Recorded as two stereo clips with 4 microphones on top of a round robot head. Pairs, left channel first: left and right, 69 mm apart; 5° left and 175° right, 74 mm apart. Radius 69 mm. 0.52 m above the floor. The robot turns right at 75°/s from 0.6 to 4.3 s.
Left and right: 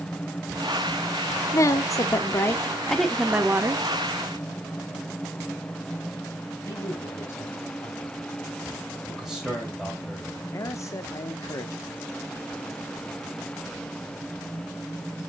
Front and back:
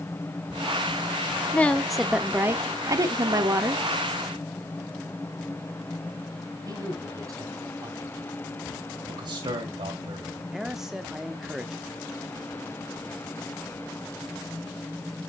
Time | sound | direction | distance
1.5 | a woman speaking | 65° left | 1.3 m
6.7 | a man speaking | 150° left | 5.5 m
9.1 | a man speaking | 170° left | 2.5 m
10.5 | a man speaking | 105° left | 1.0 m